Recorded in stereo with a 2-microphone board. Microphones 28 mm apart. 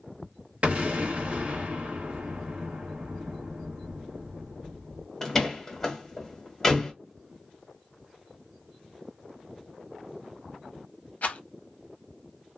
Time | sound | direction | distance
0.6 | an explosion | 50° right (ahead or behind) | 1.1 m
5.2 | a door slam | 15° left (ahead or behind) | 1.0 m
11.2 | a rattle | 55° left (ahead or behind) | 0.6 m